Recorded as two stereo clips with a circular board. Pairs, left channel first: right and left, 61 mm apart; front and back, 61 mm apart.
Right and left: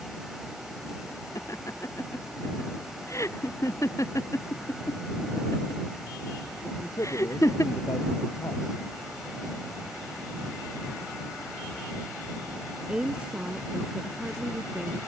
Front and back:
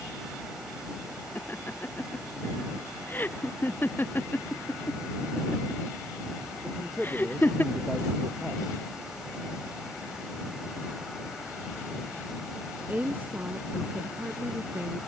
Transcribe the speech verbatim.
The contributors and devices attached. AIM saw it and could hardly refrain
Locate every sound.
1.4 s laughter: 55° right
6.6 s a man speaking: 95° right
12.9 s a woman speaking: 150° left